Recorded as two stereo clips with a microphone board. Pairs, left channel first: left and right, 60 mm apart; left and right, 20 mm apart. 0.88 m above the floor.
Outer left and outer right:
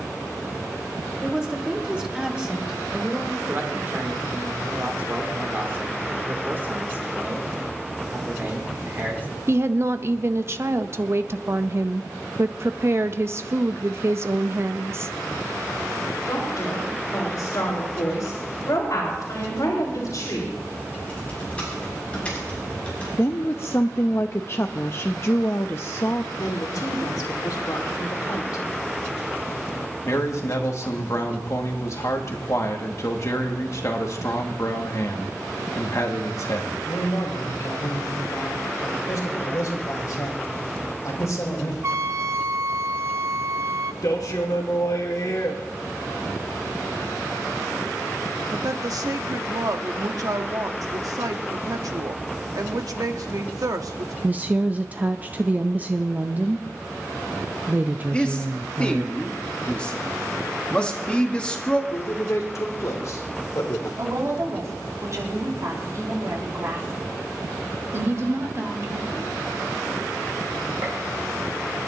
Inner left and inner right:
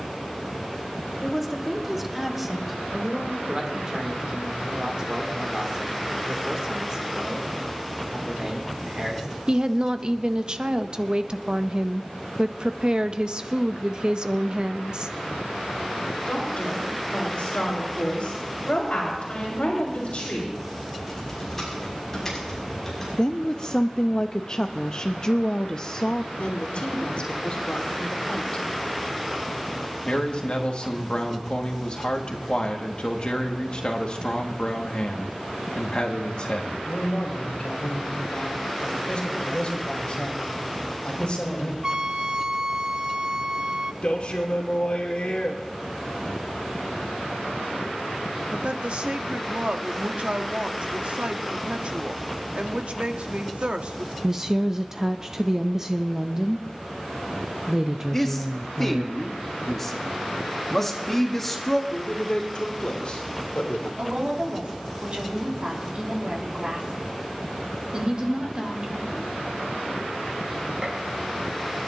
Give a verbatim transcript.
It was the faintest accent, a little directly turning from Marriotte's welcome adoption to the first summer's flow of the day inheritance. He had not even a child to wait upon him, but prepared his food with his own hands. Don't look, cried a stronger voice. Grow out, I am right under the tree. Then with something like a chuckle, she drew out a soft and the tea basket was brought from the front. Mary's nettlesome brown pony was hard to quiet until Jerry reached out a strong brown hand and patted its head. Good morning, gentlemen. Christopher wasn't by himself. I can settle him. Don't you remember why you're here? But that the sacred love in which I watch with sight perpetual, and which makes me thirst with... Monsieur is attached to the embassy in London? Lady Georgina. This thing, we said, must be this struggle the debate took place, but without... A will of the wisp, which a human thought even where to grasp. Then he did not know, Captain?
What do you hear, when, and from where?
1.2 s a woman speaking: 15° right (ahead or behind), 2.5 m
3.5 s a man speaking: 35° right (ahead or behind), 2.5 m
9.5 s a woman speaking: 45° right (ahead or behind), 0.7 m
16.3 s a woman speaking: 70° left (ahead or behind), 4.5 m
21.0 s typing on a keyboard: 20° left (ahead or behind), 6.5 m
23.2 s a woman speaking: 45° left (ahead or behind), 0.6 m
26.4 s a woman speaking: 70° left (ahead or behind), 2 m
30.0 s a man speaking: 55° left (ahead or behind), 1.8 m
36.8 s a man speaking: 60° left (ahead or behind), 4 m
41.8 s a trumpet: 50° right (ahead or behind), 0.7 m
44.0 s a man speaking: 80° left, 2 m
48.5 s a woman speaking: 80° right, 1.2 m
54.2 s a woman speaking: 25° right (ahead or behind), 0.5 m
58.1 s a man speaking: 15° left (ahead or behind), 1.3 m
61.9 s a man speaking: 60° left (ahead or behind), 3 m
64.0 s a woman speaking: 60° right (ahead or behind), 6 m
67.9 s a woman speaking: 50° right (ahead or behind), 3 m
70.8 s a gunshot: 75° right (ahead or behind), 5 m